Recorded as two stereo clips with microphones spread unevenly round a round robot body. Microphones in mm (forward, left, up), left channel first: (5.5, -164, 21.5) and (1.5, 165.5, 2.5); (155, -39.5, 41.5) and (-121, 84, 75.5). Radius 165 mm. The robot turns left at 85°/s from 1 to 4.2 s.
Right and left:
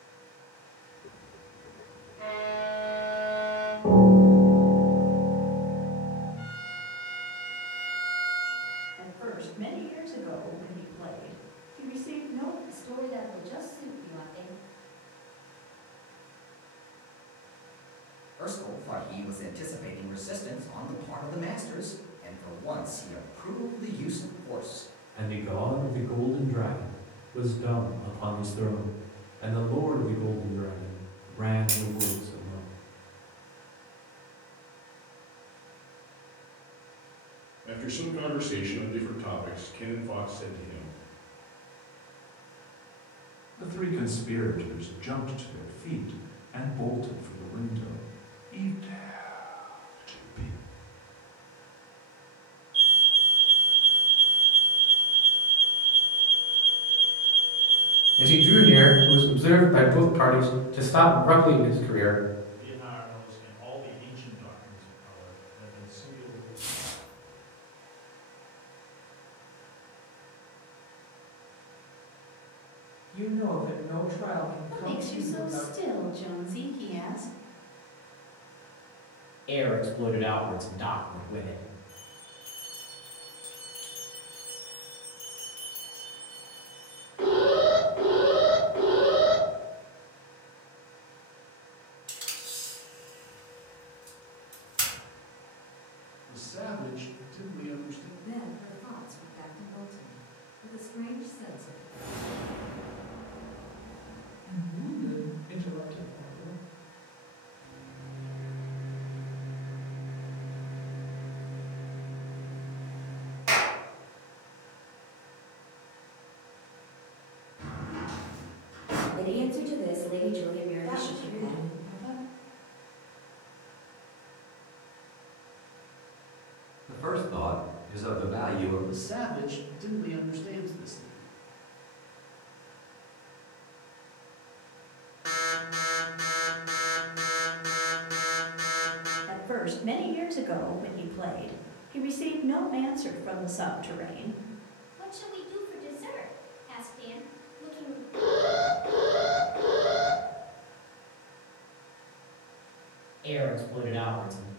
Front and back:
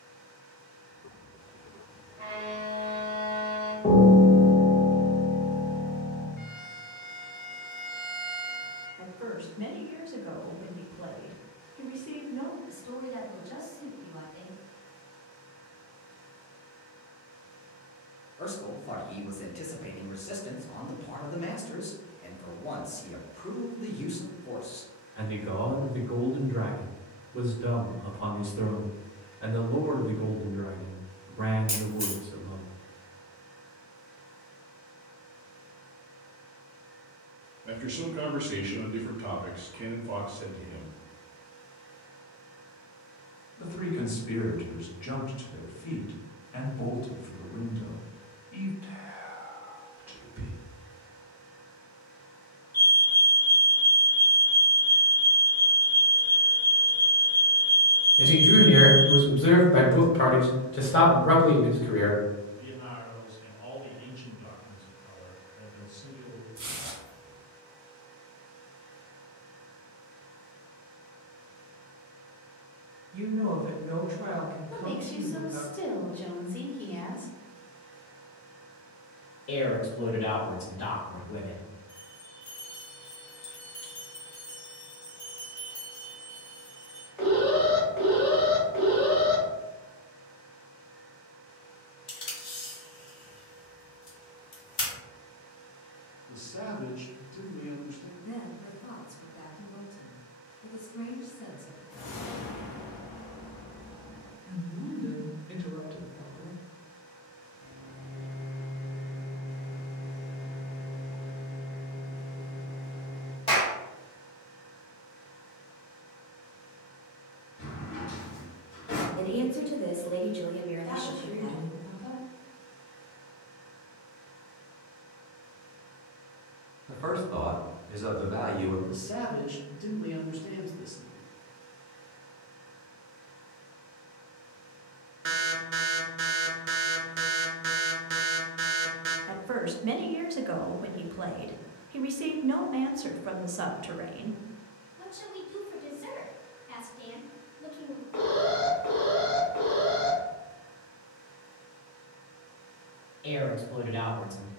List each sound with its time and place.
2.2 s a violin: 140° right, 1.1 m; by 3.7 s 85° left, 1.1 m
3.8 s a piano: 25° right, 0.6 m; by 6.3 s 55° right, 0.6 m
6.4 s a violin: 20° right, 0.8 m
9.0 s a woman speaking: 15° left, 1.6 m
12.7 s a woman speaking: 20° left, 1.7 m
18.4 s a man speaking: 55° right, 0.7 m
25.1 s a man speaking: 10° left, 1.6 m
31.7 s a camera shutter: 75° left, 1.1 m
37.6 s a man speaking: 145° left, 0.6 m
43.6 s a man speaking: 50° right, 1.0 m
48.8 s whispering: 70° left, 1.4 m
52.7 s a fire alarm: 70° left, 1.7 m
58.2 s a man speaking: 60° right, 0.8 m
62.5 s a man speaking: 10° left, 1.6 m
66.5 s tearing paper: straight behind, 1.1 m
73.1 s a woman speaking: 160° right, 0.8 m
74.7 s a woman speaking: 95° right, 0.6 m
79.5 s a man speaking: 55° right, 0.8 m
81.9 s a bell: 65° right, 0.9 m
87.2 s an alarm: 60° left, 1.8 m
92.1 s tape being pulled: 15° left, 1.6 m
96.3 s a man speaking: 30° left, 1.2 m
98.2 s a woman speaking: 50° right, 1.5 m
101.9 s a whoosh: straight ahead, 0.6 m
104.5 s a woman speaking: 90° right, 0.7 m
107.6 s a microwave: 45° left, 0.9 m
113.5 s a clap: 50° left, 0.9 m
117.6 s a drawer: 30° left, 1.2 m
119.2 s a woman speaking: 10° left, 1.6 m
120.8 s a woman speaking: 55° right, 1.1 m
126.9 s a man speaking: 150° left, 0.7 m
128.9 s a man speaking: 20° left, 1.1 m
135.2 s an alarm: 155° left, 0.5 m
139.3 s a woman speaking: 145° left, 0.5 m
145.0 s a woman speaking: 5° left, 1.2 m
148.1 s an alarm: 65° right, 1.6 m
153.2 s a man speaking: 25° right, 1.4 m